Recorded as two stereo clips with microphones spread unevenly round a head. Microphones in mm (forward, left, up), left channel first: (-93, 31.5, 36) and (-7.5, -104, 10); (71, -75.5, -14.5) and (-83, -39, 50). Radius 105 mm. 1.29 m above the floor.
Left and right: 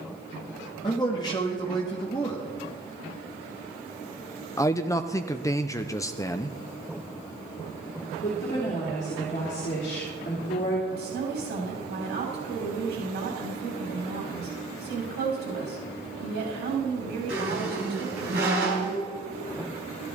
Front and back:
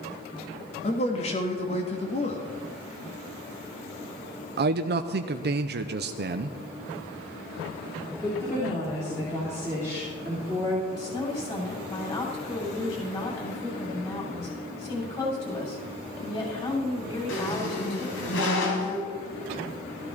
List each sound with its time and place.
0.8 s a man speaking: 50° left, 1.5 m
4.6 s a man speaking: 160° right, 0.6 m
8.2 s a woman speaking: 65° left, 3 m
10.9 s a woman speaking: 70° right, 7.5 m
17.3 s a squeak: 10° right, 4 m